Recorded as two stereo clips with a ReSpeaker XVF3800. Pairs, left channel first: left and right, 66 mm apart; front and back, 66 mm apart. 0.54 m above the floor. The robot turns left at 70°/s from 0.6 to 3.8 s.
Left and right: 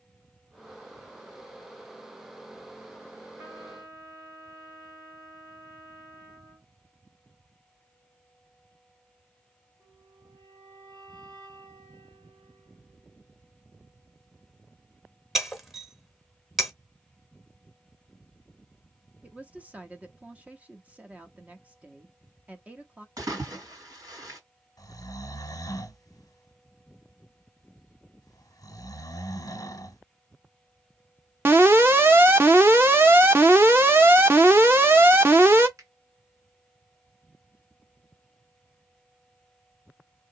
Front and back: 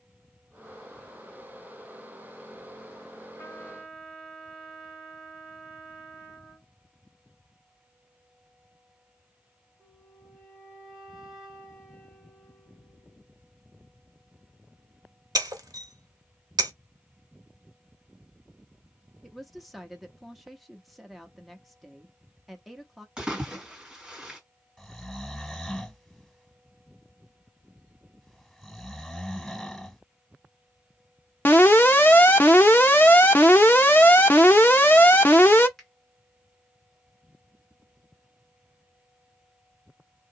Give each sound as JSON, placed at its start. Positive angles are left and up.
{"t": 3.4, "sound": "a trumpet", "azimuth_deg": -55, "distance_m": 1.7}
{"t": 9.8, "sound": "a flute", "azimuth_deg": -100, "distance_m": 1.7}
{"t": 15.3, "sound": "breaking glass", "azimuth_deg": -175, "distance_m": 0.9}
{"t": 19.2, "sound": "a woman speaking", "azimuth_deg": -95, "distance_m": 0.6}
{"t": 23.2, "sound": "a splash", "azimuth_deg": -100, "distance_m": 2.5}
{"t": 24.8, "sound": "snoring", "azimuth_deg": 85, "distance_m": 0.9}
{"t": 31.4, "sound": "an alarm", "azimuth_deg": -45, "distance_m": 0.7}
{"t": 35.8, "sound": "a finger snap", "azimuth_deg": -85, "distance_m": 1.2}